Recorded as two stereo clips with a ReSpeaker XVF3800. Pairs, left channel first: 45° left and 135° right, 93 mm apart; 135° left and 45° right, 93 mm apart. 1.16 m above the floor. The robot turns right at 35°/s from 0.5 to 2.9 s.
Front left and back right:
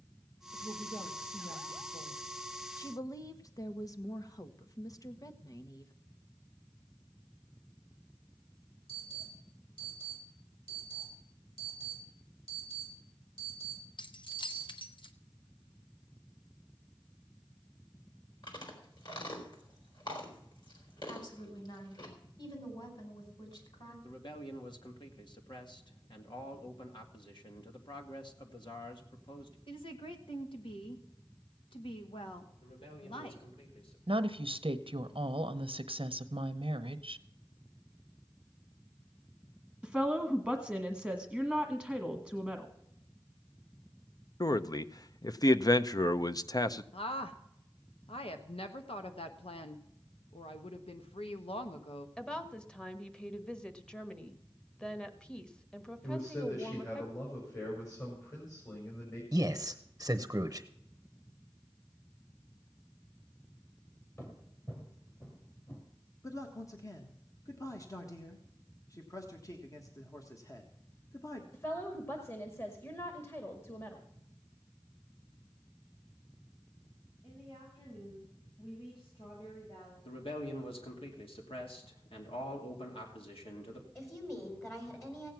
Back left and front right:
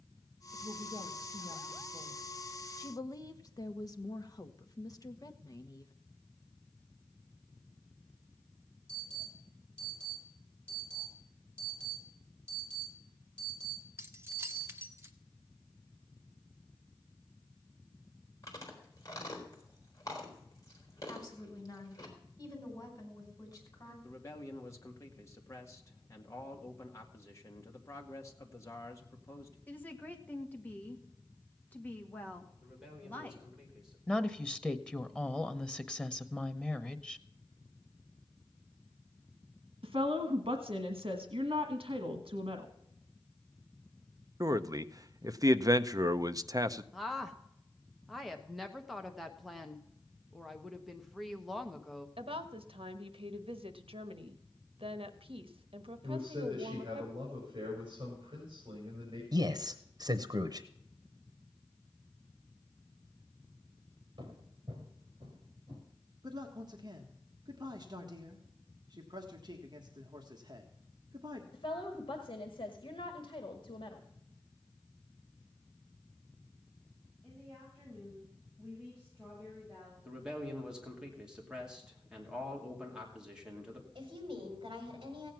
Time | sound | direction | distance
0.5 | a woman speaking | 40° right | 2 m
2.8 | a woman speaking | 85° left | 1.1 m
8.9 | an alarm | 55° left | 8 m
14.0 | keys jangling | 15° left | 1.0 m
18.4 | chewing | 80° left | 4 m
21.1 | a woman speaking | 80° left | 5 m
24.0 | a man speaking | 80° left | 2.0 m
29.7 | a woman speaking | 65° left | 2 m
32.6 | a man speaking | 40° left | 4.5 m
34.1 | a woman speaking | 145° right | 0.8 m
39.8 | a woman speaking | 40° right | 1.5 m
44.4 | a man speaking | straight ahead | 0.6 m
46.9 | a woman speaking | 45° left | 1.0 m
52.2 | a woman speaking | 35° right | 1.3 m
56.0 | a man speaking | 10° right | 5 m
59.3 | a man speaking | 75° right | 0.8 m
64.2 | footsteps | 15° right | 2.5 m
66.2 | a man speaking | 5° right | 1.5 m
71.5 | a woman speaking | 105° left | 1.7 m
77.2 | a woman speaking | 45° left | 9 m
80.0 | a man speaking | 35° left | 2.5 m
84.0 | a woman speaking | 10° right | 4.5 m